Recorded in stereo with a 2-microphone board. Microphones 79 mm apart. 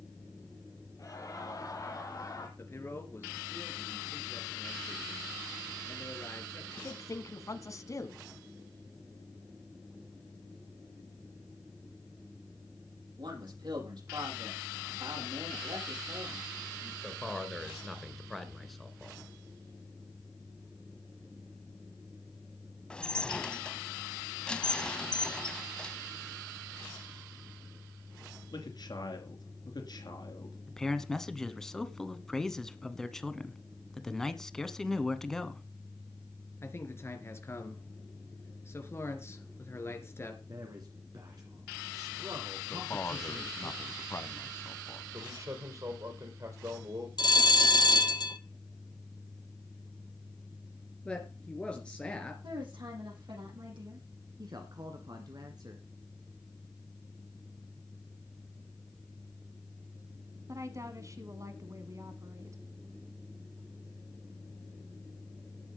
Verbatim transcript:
The Pierrot was filled with interesting activities, and they arrived just... The kids think the fronts are still. One was Pilgrim's Progress, about a man that left his home. So far, there is nothing to pride myself on. Like a child. Like a child. The parents' messages were so full of praises of their children that the knights scarcely knew where to go. I think the time has come. So Florence, with her light step, there is battle, struggle. So far, there is nothing to pride myself on. So he shut himself up in Castel Wolf. But he wasn't sad. There is time enough for that, my dear. He felt called upon to answer. But I doubt if she will like the way we operate.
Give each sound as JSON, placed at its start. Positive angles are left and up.
{"t": 1.0, "sound": "laughter", "side_deg": 45, "distance_m": 4.5}
{"t": 2.6, "sound": "a man speaking", "side_deg": 30, "distance_m": 3.5}
{"t": 6.8, "sound": "a man speaking", "side_deg": 45, "distance_m": 1.7}
{"t": 13.2, "sound": "a man speaking", "side_deg": -65, "distance_m": 8.0}
{"t": 17.0, "sound": "a man speaking", "side_deg": 0, "distance_m": 2.5}
{"t": 22.9, "sound": "dishes clattering", "side_deg": 10, "distance_m": 0.9}
{"t": 28.5, "sound": "a man speaking", "side_deg": 60, "distance_m": 3.0}
{"t": 30.7, "sound": "a man speaking", "side_deg": 5, "distance_m": 1.4}
{"t": 36.6, "sound": "a man speaking", "side_deg": 30, "distance_m": 3.5}
{"t": 40.5, "sound": "a man speaking", "side_deg": -55, "distance_m": 3.0}
{"t": 42.7, "sound": "a man speaking", "side_deg": 30, "distance_m": 1.3}
{"t": 45.1, "sound": "a man speaking", "side_deg": -45, "distance_m": 4.5}
{"t": 47.2, "sound": "a bell", "side_deg": 65, "distance_m": 1.1}
{"t": 51.0, "sound": "a man speaking", "side_deg": 15, "distance_m": 2.5}
{"t": 52.4, "sound": "a woman speaking", "side_deg": -80, "distance_m": 9.0}
{"t": 54.4, "sound": "a woman speaking", "side_deg": -60, "distance_m": 1.9}
{"t": 60.5, "sound": "a woman speaking", "side_deg": -45, "distance_m": 1.3}